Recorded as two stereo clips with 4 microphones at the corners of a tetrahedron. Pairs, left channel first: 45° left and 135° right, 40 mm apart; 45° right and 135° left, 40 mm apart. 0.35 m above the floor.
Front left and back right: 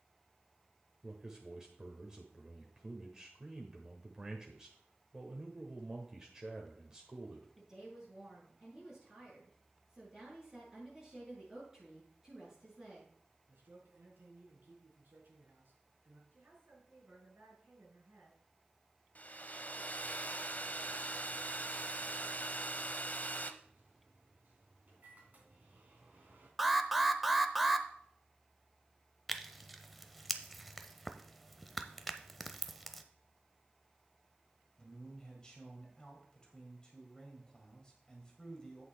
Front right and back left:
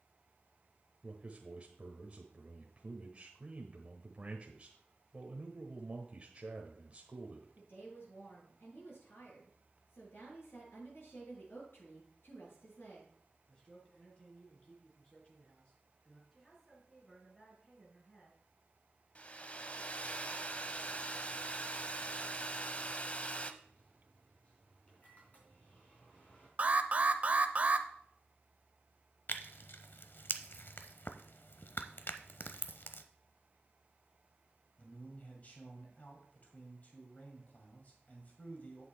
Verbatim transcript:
Raucous-voiced birds of brilliant plumage screamed among the branches, while innumerable monkeys chattered and scolded. The day was warm, and he was tired, so down he sat under the shade of the oak tree to rest his leg. I strove to entertain you and keep you from searching the house. And I... She has some fever and a bad pain in her head. The moon had shone out between two rain clouds, and through the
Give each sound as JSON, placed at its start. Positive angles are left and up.
{"t": 1.0, "sound": "a man speaking", "azimuth_deg": 160, "distance_m": 1.1}
{"t": 7.6, "sound": "a woman speaking", "azimuth_deg": -60, "distance_m": 6.5}
{"t": 13.5, "sound": "a man speaking", "azimuth_deg": -105, "distance_m": 3.5}
{"t": 16.3, "sound": "a woman speaking", "azimuth_deg": -125, "distance_m": 6.0}
{"t": 19.1, "sound": "a hair dryer", "azimuth_deg": 5, "distance_m": 0.6}
{"t": 23.6, "sound": "a microwave", "azimuth_deg": -95, "distance_m": 3.5}
{"t": 26.6, "sound": "an alarm", "azimuth_deg": 140, "distance_m": 0.7}
{"t": 29.3, "sound": "tearing paper", "azimuth_deg": -45, "distance_m": 0.6}
{"t": 34.8, "sound": "a man speaking", "azimuth_deg": -20, "distance_m": 2.0}